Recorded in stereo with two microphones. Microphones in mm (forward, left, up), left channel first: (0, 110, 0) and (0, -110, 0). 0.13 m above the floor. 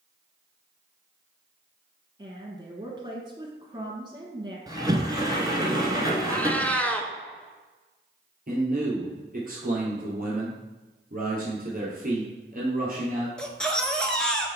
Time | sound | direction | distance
2.2 | a woman speaking | 20° right (ahead or behind) | 1.5 m
4.7 | a sliding door | 15° right (ahead or behind) | 1.5 m
6.3 | a cat meowing | 5° left (ahead or behind) | 0.7 m
8.5 | a man speaking | 40° right (ahead or behind) | 2.5 m
13.4 | a baby crying | 5° left (ahead or behind) | 0.9 m